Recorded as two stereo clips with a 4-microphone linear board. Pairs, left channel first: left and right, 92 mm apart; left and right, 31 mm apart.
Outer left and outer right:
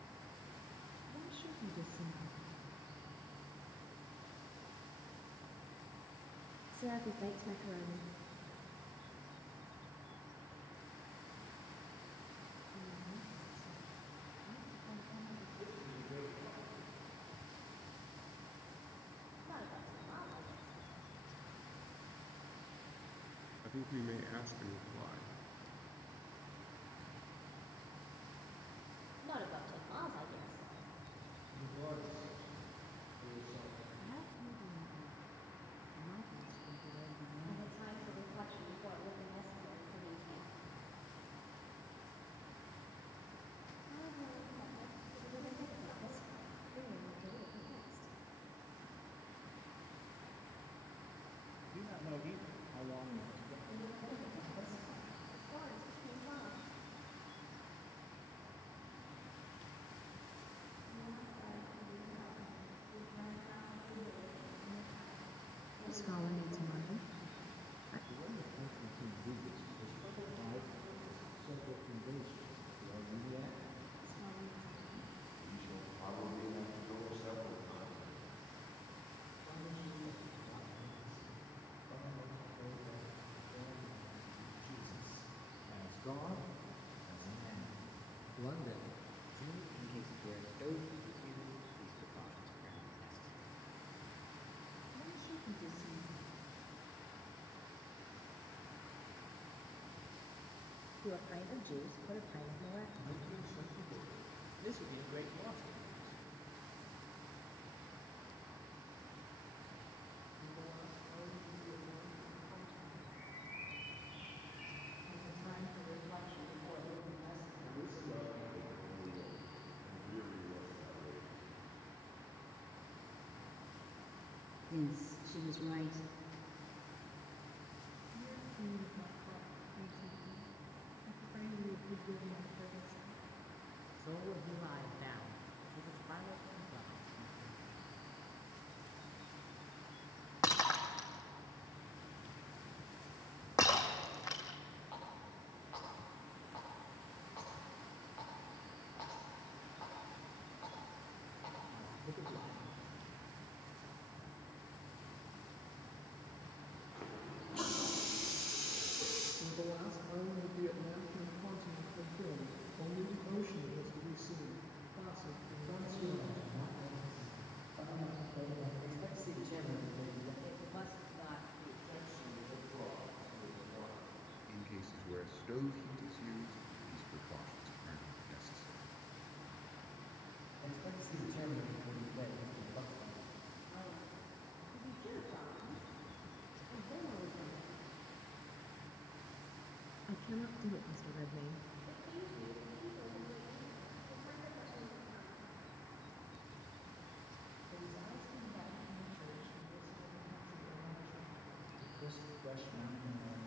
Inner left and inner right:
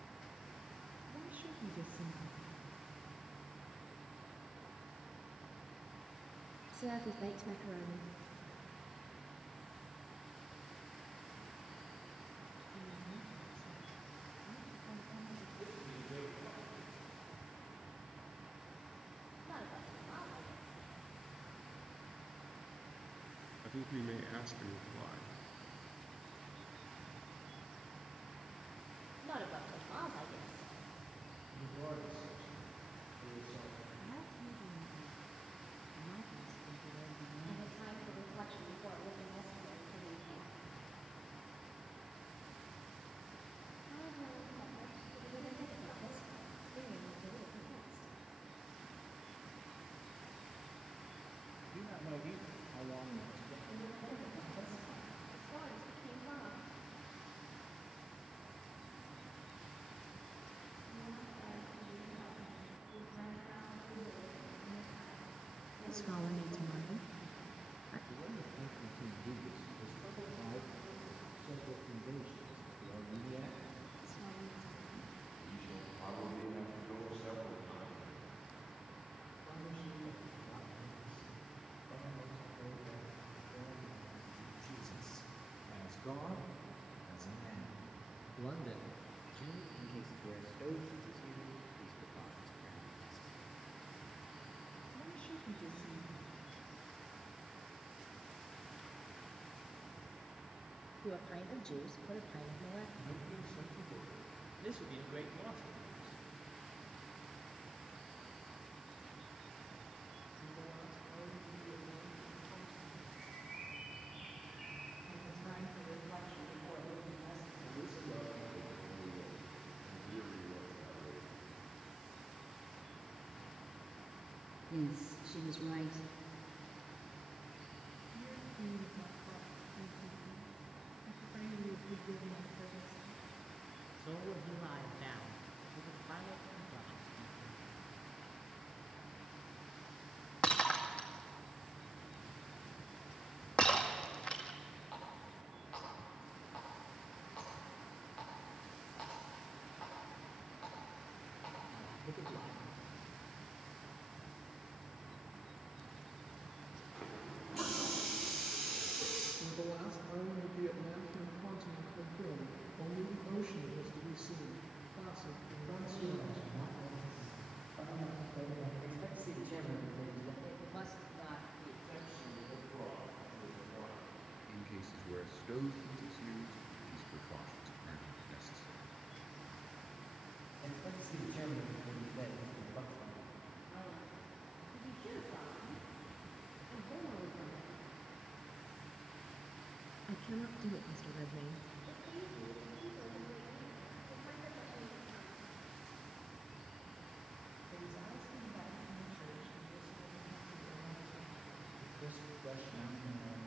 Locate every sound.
1.1 s a woman speaking: 60° right (ahead or behind), 2.5 m
6.7 s a woman speaking: 20° right (ahead or behind), 1.5 m
12.7 s a woman speaking: 30° left (ahead or behind), 2.5 m
15.6 s a man speaking: 35° right (ahead or behind), 7.5 m
19.4 s a woman speaking: 25° right (ahead or behind), 4.5 m
23.6 s a man speaking: 25° right (ahead or behind), 1.2 m
29.2 s a woman speaking: 50° right (ahead or behind), 3 m
31.5 s a man speaking: 55° right (ahead or behind), 6.5 m
34.0 s a woman speaking: 15° left (ahead or behind), 1.1 m
37.5 s a woman speaking: 20° left (ahead or behind), 5 m
43.9 s a woman speaking: 55° left (ahead or behind), 2.5 m
45.2 s a woman speaking: 30° right (ahead or behind), 3 m
51.6 s a man speaking: 20° right (ahead or behind), 2 m
53.7 s a woman speaking: 35° left (ahead or behind), 10 m
55.3 s a woman speaking: 25° left (ahead or behind), 3 m
60.9 s a woman speaking: 15° left (ahead or behind), 8 m
65.9 s a woman speaking: 30° left (ahead or behind), 1.5 m
68.1 s a man speaking: 45° right (ahead or behind), 3 m
74.0 s a woman speaking: 20° right (ahead or behind), 2.5 m
75.3 s a man speaking: 15° left (ahead or behind), 9 m
79.2 s a man speaking: 50° left (ahead or behind), 7 m
84.6 s a man speaking: 20° left (ahead or behind), 4.5 m
88.4 s a man speaking: 35° left (ahead or behind), 2.0 m
89.7 s a man speaking: 10° left (ahead or behind), 2.5 m
94.9 s a woman speaking: 40° left (ahead or behind), 3 m
101.0 s a woman speaking: 20° left (ahead or behind), 1.6 m
103.0 s a man speaking: 35° left (ahead or behind), 4.5 m
104.6 s a man speaking: 30° right (ahead or behind), 1.9 m
110.4 s a woman speaking: 15° right (ahead or behind), 4 m
113.1 s a bird: 5° right (ahead or behind), 8.5 m
115.1 s a woman speaking: 15° left (ahead or behind), 7 m
117.7 s a man speaking: 20° right (ahead or behind), 3.5 m
124.7 s a woman speaking: 25° right (ahead or behind), 1.8 m
128.1 s a woman speaking: 30° right (ahead or behind), 2 m
134.0 s a man speaking: 30° right (ahead or behind), 1.7 m
140.4 s breaking glass: 35° left (ahead or behind), 2.0 m
144.9 s a running tap: 25° left (ahead or behind), 8.5 m
151.7 s a man speaking: 65° right (ahead or behind), 3.5 m
156.9 s a running tap: 10° left (ahead or behind), 6 m
159.4 s a woman speaking: 25° right (ahead or behind), 2.5 m
165.5 s a man speaking: 60° right (ahead or behind), 5 m
168.8 s a man speaking: 60° right (ahead or behind), 6.5 m
170.4 s a woman speaking: 20° left (ahead or behind), 4 m
171.8 s a man speaking: 35° right (ahead or behind), 8 m
174.5 s a man speaking: 5° right (ahead or behind), 1.8 m
180.6 s a man speaking: 65° left (ahead or behind), 5.5 m
183.7 s a man speaking: 30° left (ahead or behind), 3 m
190.1 s a woman speaking: 30° left (ahead or behind), 1.1 m
191.9 s a woman speaking: 70° right (ahead or behind), 4 m
197.7 s a woman speaking: 20° right (ahead or behind), 4.5 m
201.8 s a man speaking: 70° right (ahead or behind), 4.5 m